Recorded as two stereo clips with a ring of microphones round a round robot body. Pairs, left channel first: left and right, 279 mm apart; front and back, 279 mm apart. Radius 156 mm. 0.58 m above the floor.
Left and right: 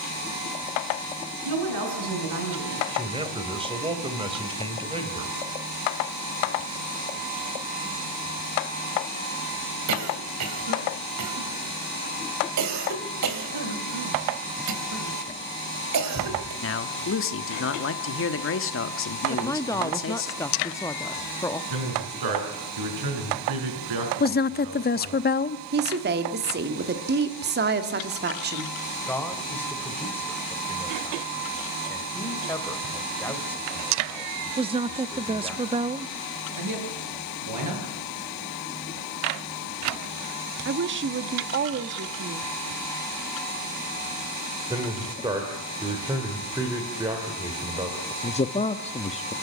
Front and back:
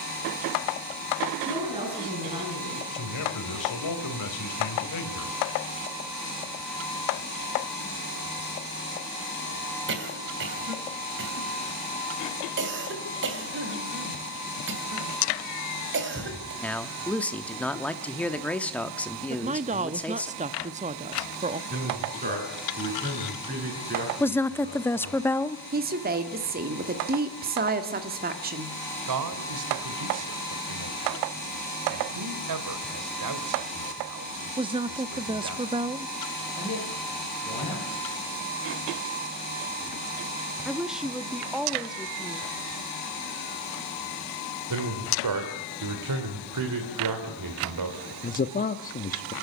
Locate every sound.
1.4 s a woman speaking: 105° right, 7.5 m
2.9 s a man speaking: 20° right, 3 m
9.9 s a cough: 125° right, 3 m
16.6 s a man speaking: 85° left, 1.1 m
19.3 s a woman speaking: 155° left, 0.7 m
21.7 s a man speaking: 115° right, 7.5 m
24.2 s a woman speaking: 75° left, 0.9 m
25.7 s a woman speaking: 130° right, 1.7 m
29.1 s a man speaking: 175° left, 2.5 m
34.6 s a woman speaking: 130° right, 0.7 m
36.6 s a man speaking: 70° right, 9.5 m
40.6 s a woman speaking: 95° right, 1.1 m
44.7 s a man speaking: 170° right, 2 m
48.2 s a man speaking: 40° left, 0.8 m